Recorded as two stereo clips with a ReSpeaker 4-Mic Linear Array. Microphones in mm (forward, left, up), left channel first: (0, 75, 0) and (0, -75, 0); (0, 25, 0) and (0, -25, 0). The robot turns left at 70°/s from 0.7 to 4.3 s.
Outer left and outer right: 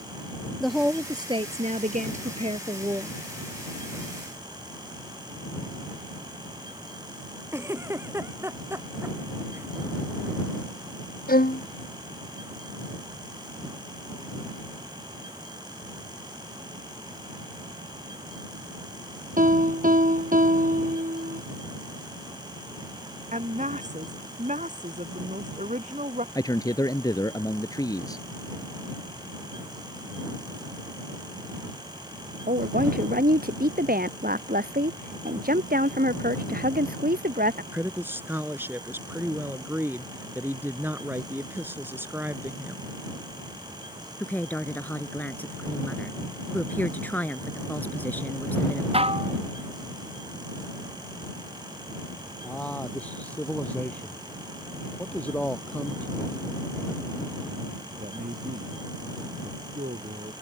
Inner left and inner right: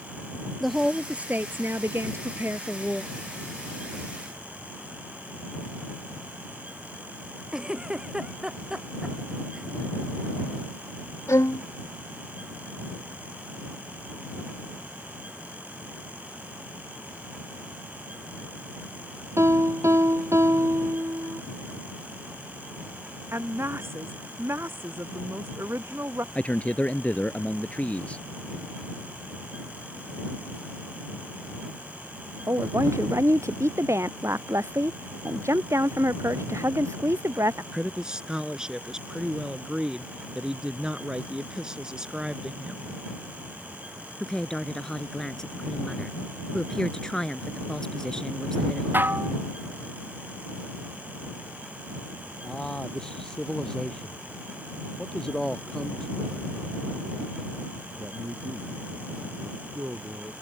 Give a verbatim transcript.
The whole of the states now began to prepare for war. And masses, masses of the most original... I turned hither and thither among the trees. Oh, we're going to run you to beat the band, laughed Leslie, and jumped down from her perch to hug and squeeze the breath. Critical scholarship is pretty well agreed that he did not write the epistles ascribed to him. Fouquet darted a haughty glance at the Queen Mother, who appeared to triumph at the false position in which the minister... Ah, this civilization. What does it all come to? Let me be. It's still there.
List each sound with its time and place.
0.6 s a woman speaking: straight ahead; by 3.1 s 170° right
7.5 s a giggle: 15° right (ahead or behind)
11.3 s a violin: 70° left (ahead or behind)
19.4 s a piano: 60° right (ahead or behind)
23.3 s a woman speaking: 50° right (ahead or behind)
26.4 s a man speaking: 25° left (ahead or behind)
32.5 s a woman speaking: 65° right (ahead or behind)
37.7 s a woman speaking: 15° right (ahead or behind)
44.2 s a woman speaking: 10° left (ahead or behind)
48.9 s dishes clattering: 40° right (ahead or behind)
52.4 s a man speaking: 10° left (ahead or behind)
58.0 s a man speaking: 50° right (ahead or behind)